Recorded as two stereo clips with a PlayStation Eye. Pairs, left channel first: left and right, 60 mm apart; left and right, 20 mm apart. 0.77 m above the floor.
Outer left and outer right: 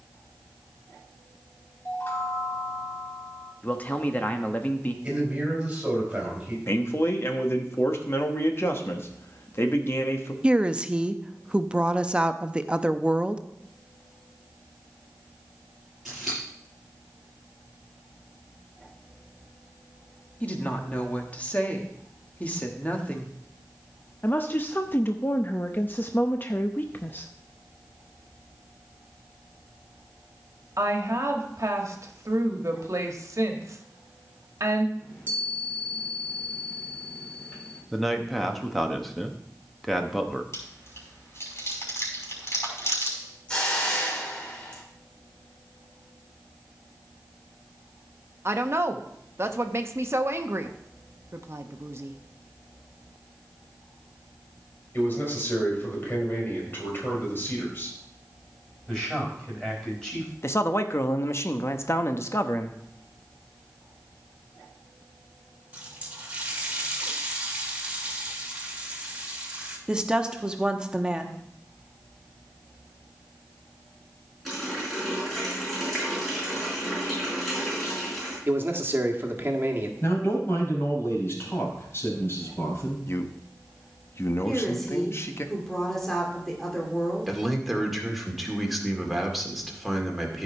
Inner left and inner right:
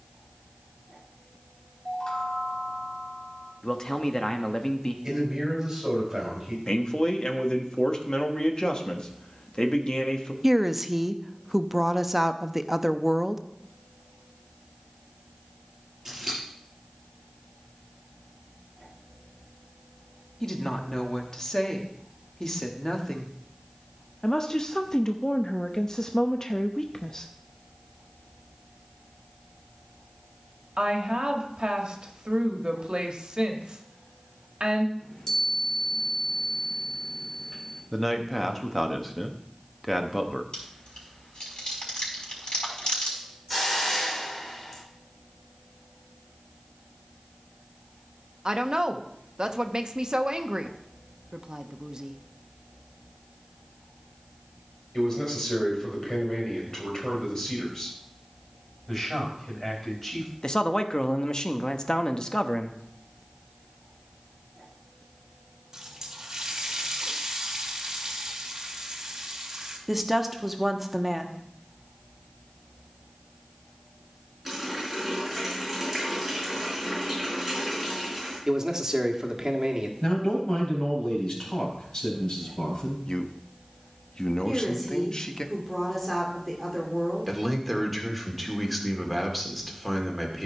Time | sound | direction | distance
1.9 | a chime | 40° left (ahead or behind) | 1.4 m
3.6 | a man speaking | 25° left (ahead or behind) | 1.0 m
5.0 | a man speaking | 15° right (ahead or behind) | 4.5 m
6.7 | a man speaking | 40° left (ahead or behind) | 1.1 m
10.4 | a woman speaking | 15° right (ahead or behind) | 0.6 m
16.1 | scissors | 5° right (ahead or behind) | 6 m
20.4 | a woman speaking | 25° left (ahead or behind) | 1.5 m
24.2 | a woman speaking | 35° left (ahead or behind) | 0.5 m
30.8 | a woman speaking | 60° right (ahead or behind) | 1.4 m
35.0 | a chime | 30° left (ahead or behind) | 2.5 m
37.9 | a man speaking | centre (ahead or behind) | 0.8 m
40.5 | chewing | 45° left (ahead or behind) | 5 m
43.5 | a hiss | 15° left (ahead or behind) | 3 m
48.5 | a woman speaking | 45° right (ahead or behind) | 0.8 m
54.9 | a man speaking | 35° left (ahead or behind) | 4.5 m
58.9 | a man speaking | 10° left (ahead or behind) | 4.5 m
60.4 | a man speaking | 45° left (ahead or behind) | 0.7 m
65.7 | a running tap | 25° right (ahead or behind) | 1.7 m
69.9 | a woman speaking | 15° right (ahead or behind) | 1.0 m
74.5 | a running tap | centre (ahead or behind) | 5.5 m
78.5 | a man speaking | 40° right (ahead or behind) | 1.4 m
80.0 | a man speaking | 40° left (ahead or behind) | 4 m
83.1 | a man speaking | 45° left (ahead or behind) | 0.9 m
84.5 | a woman speaking | 5° left (ahead or behind) | 2 m
87.3 | a man speaking | centre (ahead or behind) | 2.0 m